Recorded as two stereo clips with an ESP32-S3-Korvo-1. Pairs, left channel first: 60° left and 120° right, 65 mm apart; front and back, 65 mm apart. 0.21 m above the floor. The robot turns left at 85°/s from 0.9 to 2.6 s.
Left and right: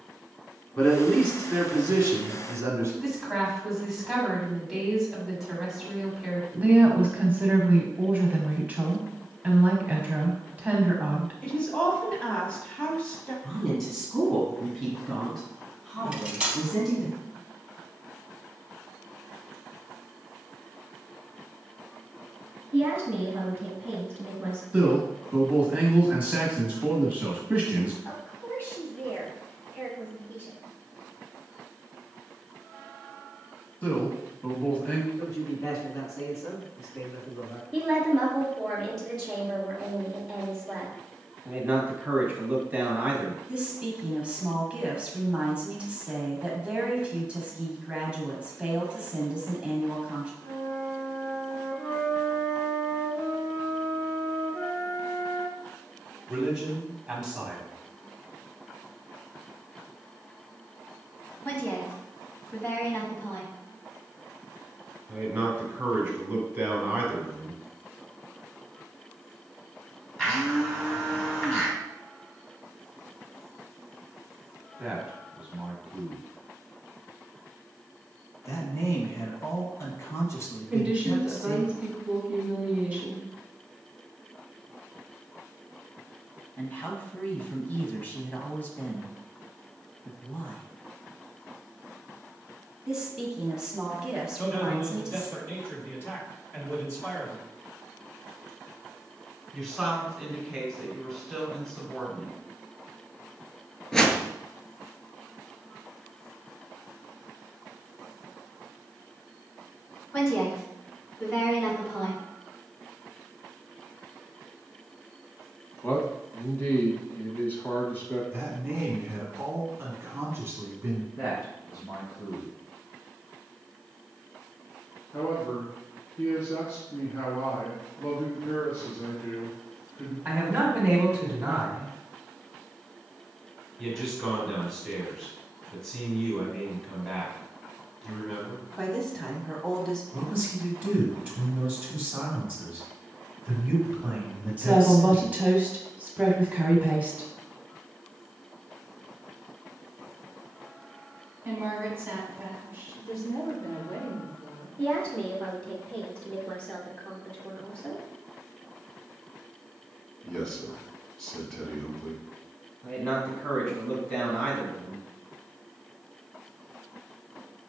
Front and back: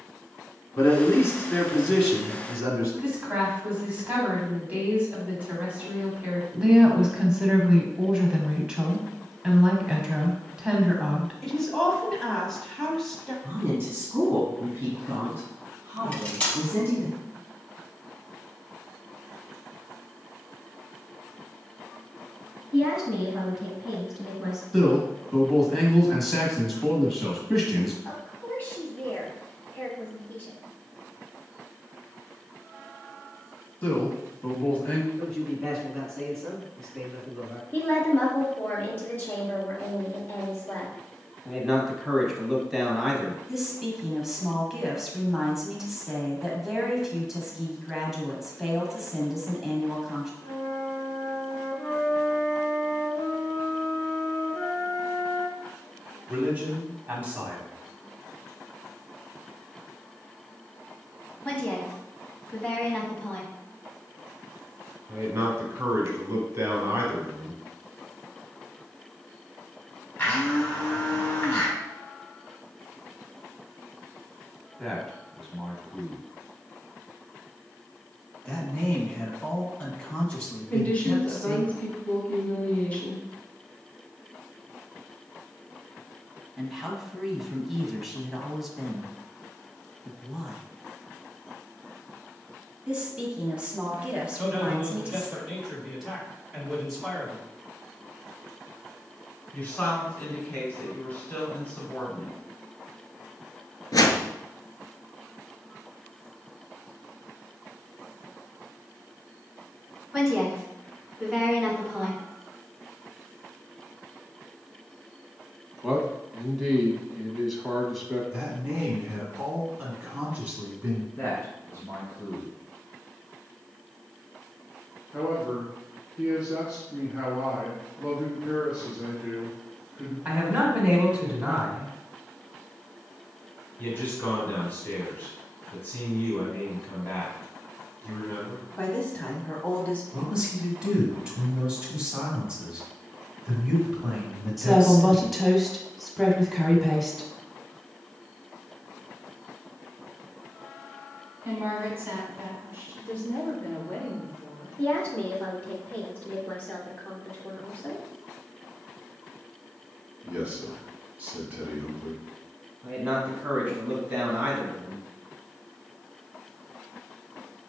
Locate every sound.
0.8 s a man speaking: 10° left, 1.3 m; by 2.9 s 135° right, 1.3 m
3.0 s a woman speaking: 165° left, 1.6 m
6.5 s a woman speaking: 120° right, 1.0 m
11.4 s a woman speaking: 60° left, 1.1 m
13.4 s a woman speaking: 140° left, 2.0 m
16.1 s cutlery clinking: 55° right, 0.8 m
22.7 s a woman speaking: 105° right, 1.6 m
24.7 s a man speaking: 85° right, 1.5 m
28.1 s a woman speaking: 30° left, 1.3 m
33.8 s a man speaking: 30° left, 1.1 m
35.2 s a man speaking: 85° left, 2.0 m
37.7 s a woman speaking: 25° right, 1.2 m
41.5 s a man speaking: 100° right, 1.1 m
43.5 s a woman speaking: 105° right, 1.1 m
50.4 s a flute: 35° left, 1.4 m
56.3 s a man speaking: straight behind, 1.4 m
61.5 s a woman speaking: 45° left, 1.2 m
65.1 s a man speaking: 165° right, 1.4 m
70.2 s a blender: 20° right, 1.6 m
74.8 s a man speaking: 80° right, 1.0 m
78.5 s a man speaking: 65° left, 1.3 m
80.7 s a woman speaking: 55° right, 1.2 m
86.6 s a man speaking: 95° left, 1.1 m
92.9 s a woman speaking: 170° right, 0.9 m
94.4 s a man speaking: 95° left, 2 m
99.5 s a woman speaking: 25° right, 1.8 m
103.9 s a whoosh: 20° right, 0.6 m
110.1 s a woman speaking: 100° left, 2 m
115.8 s a man speaking: 90° left, 1.1 m
118.3 s a man speaking: 125° right, 1.4 m
121.2 s a man speaking: 50° left, 2 m
125.1 s a man speaking: 110° left, 1.8 m
130.2 s a man speaking: 140° right, 1.3 m
133.8 s a man speaking: 20° right, 1.6 m
138.8 s a woman speaking: 10° right, 1.2 m
140.1 s a man speaking: 130° right, 1.6 m
144.6 s a woman speaking: 90° right, 1.0 m
151.4 s a woman speaking: 150° right, 1.5 m
152.9 s a woman speaking: 65° left, 2.5 m
154.8 s a woman speaking: 10° left, 1.4 m
160.2 s a man speaking: 135° left, 1.6 m
162.8 s a man speaking: 130° left, 2.0 m